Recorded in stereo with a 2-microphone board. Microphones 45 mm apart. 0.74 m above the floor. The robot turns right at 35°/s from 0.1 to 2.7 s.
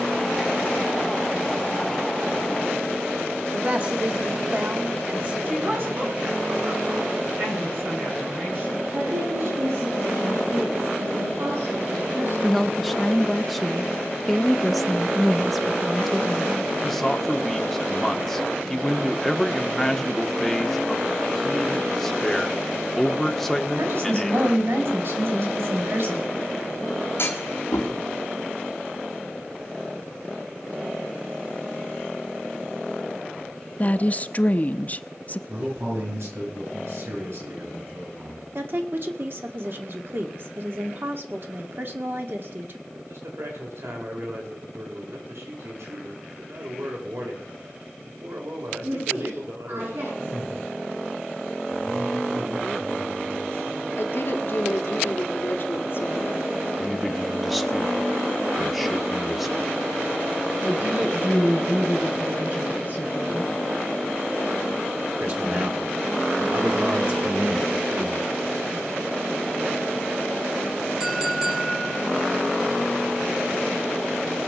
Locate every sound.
3.5 s a man speaking: 40° right (ahead or behind), 1.6 m
5.5 s a woman speaking: 50° right (ahead or behind), 7 m
8.9 s a woman speaking: 85° right, 9.5 m
12.4 s a woman speaking: centre (ahead or behind), 0.7 m
16.8 s a man speaking: 5° left (ahead or behind), 1.3 m
23.7 s a woman speaking: 60° right (ahead or behind), 4.5 m
27.2 s a clunk: 55° left (ahead or behind), 2.5 m
33.8 s a woman speaking: 35° left (ahead or behind), 0.6 m
35.5 s a man speaking: 70° right (ahead or behind), 8.5 m
38.5 s a woman speaking: 50° right (ahead or behind), 1.9 m
42.9 s a man speaking: 75° right (ahead or behind), 3.5 m
48.8 s a woman speaking: 85° right, 7.5 m
50.2 s a man speaking: 65° right (ahead or behind), 9.5 m
54.0 s a woman speaking: 55° left (ahead or behind), 1.9 m
56.8 s a man speaking: centre (ahead or behind), 1.7 m
60.6 s a woman speaking: 40° right (ahead or behind), 3.5 m
65.2 s a man speaking: 55° right (ahead or behind), 1.9 m
71.0 s a clink: 5° right (ahead or behind), 3 m